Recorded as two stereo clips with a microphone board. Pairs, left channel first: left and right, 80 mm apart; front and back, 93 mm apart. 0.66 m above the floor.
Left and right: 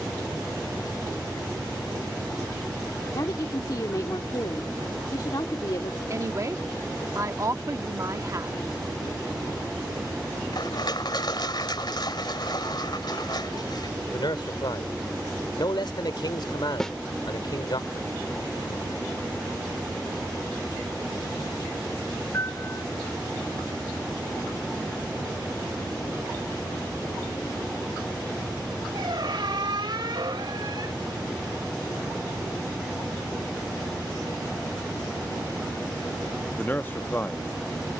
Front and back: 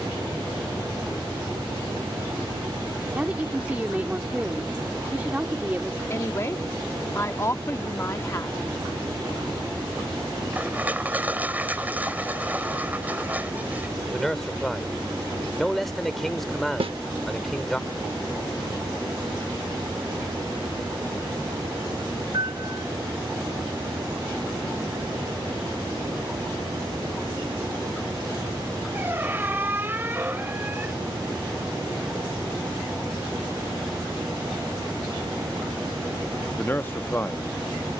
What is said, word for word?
Now that you can see your mate more clearly, you should also be able to... Anyway, I offer you my hat. The nurse replied, no less than a king's command and a king's offer. The nurse replied,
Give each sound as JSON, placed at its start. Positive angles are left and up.
{"t": 3.1, "sound": "a woman speaking", "azimuth_deg": 110}
{"t": 6.1, "sound": "a woman speaking", "azimuth_deg": -50}
{"t": 10.5, "sound": "crushing", "azimuth_deg": 110}
{"t": 14.1, "sound": "a man speaking", "azimuth_deg": 90}
{"t": 16.8, "sound": "a snare drum", "azimuth_deg": 170}
{"t": 22.3, "sound": "a piano", "azimuth_deg": 140}
{"t": 28.9, "sound": "a squeak", "azimuth_deg": -115}
{"t": 36.6, "sound": "a man speaking", "azimuth_deg": 45}